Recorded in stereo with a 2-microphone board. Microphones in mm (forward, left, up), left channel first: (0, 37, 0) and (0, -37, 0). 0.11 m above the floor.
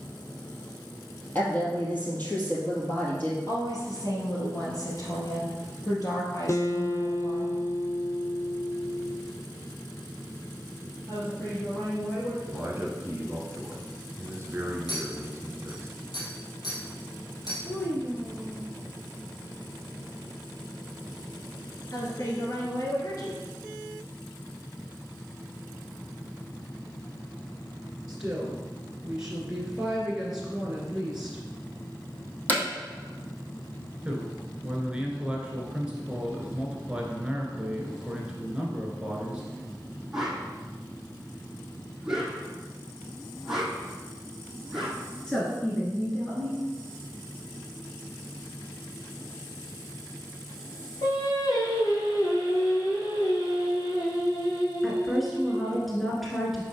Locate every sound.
1.4 s a woman speaking: 25° left (ahead or behind), 2.5 m
3.5 s a woman speaking: 50° left (ahead or behind), 2.5 m
6.5 s a guitar: 40° left (ahead or behind), 0.8 m
11.1 s a woman speaking: 35° left (ahead or behind), 2.0 m
12.5 s a man speaking: 25° right (ahead or behind), 1.8 m
14.9 s a clink: 60° left (ahead or behind), 2.5 m
17.6 s a child speaking: 30° left (ahead or behind), 1.3 m
21.9 s a woman speaking: 50° left (ahead or behind), 1.9 m
28.1 s a woman speaking: 10° right (ahead or behind), 1.9 m
32.5 s hammering: 20° left (ahead or behind), 1.9 m
34.0 s a man speaking: 10° right (ahead or behind), 1.3 m
40.1 s a whoosh: 5° right (ahead or behind), 1.5 m
45.3 s a woman speaking: 10° left (ahead or behind), 1.6 m
51.0 s singing: 55° left (ahead or behind), 2.5 m
54.8 s a woman speaking: centre (ahead or behind), 1.2 m